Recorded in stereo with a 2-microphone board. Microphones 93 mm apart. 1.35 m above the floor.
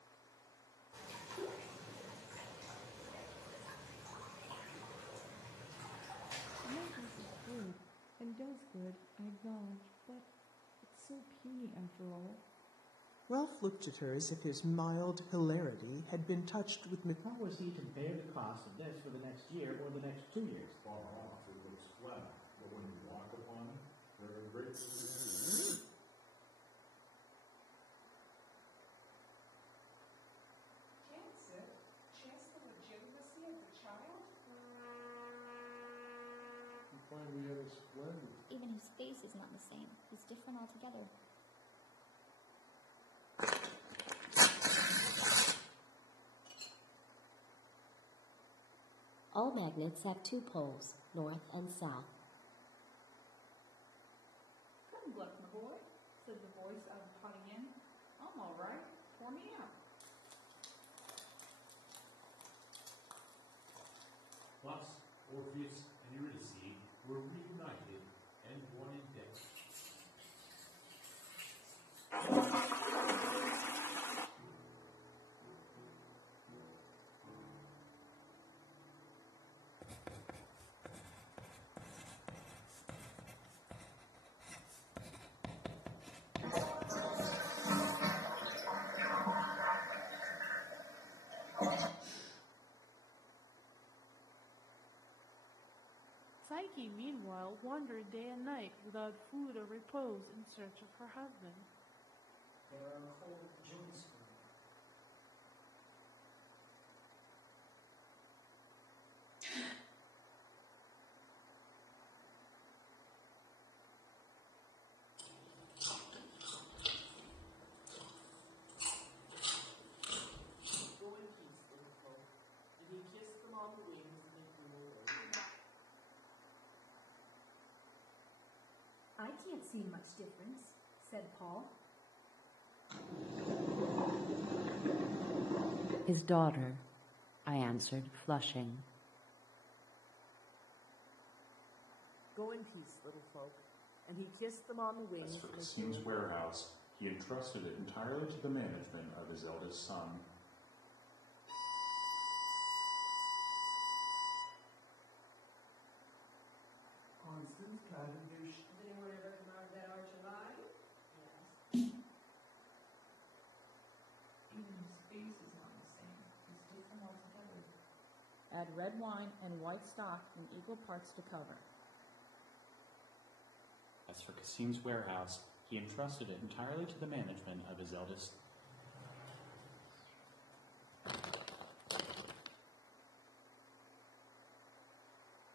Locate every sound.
0.9 s a bird: 40° right (ahead or behind), 4.5 m
6.6 s a woman speaking: 5° left (ahead or behind), 0.7 m
13.3 s a woman speaking: 45° left (ahead or behind), 0.7 m
17.2 s a man speaking: 85° right, 1.4 m
20.8 s a man speaking: 30° left (ahead or behind), 4.5 m
24.8 s a zipper: 45° left (ahead or behind), 0.9 m
31.0 s a woman speaking: 50° right (ahead or behind), 7.5 m
34.5 s a trumpet: 70° right (ahead or behind), 4.5 m
36.9 s a man speaking: 10° left (ahead or behind), 1.7 m
38.5 s a woman speaking: 75° left (ahead or behind), 0.9 m
43.4 s tearing paper: 35° right (ahead or behind), 0.8 m
46.5 s a clink: 70° left (ahead or behind), 1.2 m
49.3 s a woman speaking: 65° left (ahead or behind), 0.8 m
54.9 s a woman speaking: 80° right, 2.5 m
60.0 s frying: 60° right (ahead or behind), 2.5 m
64.6 s a man speaking: 25° right (ahead or behind), 6 m
69.3 s keys jangling: 40° right (ahead or behind), 7 m
72.1 s a toilet flushing: 25° left (ahead or behind), 0.7 m
74.4 s a piano: 50° right (ahead or behind), 5 m
79.8 s writing: centre (ahead or behind), 1.5 m
86.4 s a toilet flushing: 35° right (ahead or behind), 1.0 m
92.0 s breathing: 60° right (ahead or behind), 8 m
96.4 s a woman speaking: 15° right (ahead or behind), 0.7 m
102.7 s a man speaking: 20° right (ahead or behind), 6.5 m
109.4 s a gasp: 10° right (ahead or behind), 1.9 m
115.2 s chewing: 70° left (ahead or behind), 3.5 m
121.0 s a woman speaking: 60° right (ahead or behind), 3.5 m
125.1 s a clap: 45° left (ahead or behind), 1.4 m
129.2 s a woman speaking: 35° left (ahead or behind), 1.3 m
132.9 s boiling: 80° right, 4.5 m
136.1 s a woman speaking: 20° left (ahead or behind), 0.5 m
142.4 s a woman speaking: 30° left (ahead or behind), 0.8 m
145.2 s a man speaking: 55° left (ahead or behind), 2.5 m
151.5 s a violin: 55° left (ahead or behind), 1.2 m
157.2 s a woman speaking: 25° right (ahead or behind), 5.5 m
158.7 s a woman speaking: 15° left (ahead or behind), 7 m
161.7 s a snare drum: centre (ahead or behind), 0.7 m
164.5 s a woman speaking: 15° right (ahead or behind), 7 m
168.5 s a woman speaking: 50° right (ahead or behind), 0.6 m
174.1 s a man speaking: 80° right, 1.5 m
178.4 s a sliding door: 50° right (ahead or behind), 2.5 m
181.1 s crumpling: 55° left (ahead or behind), 0.7 m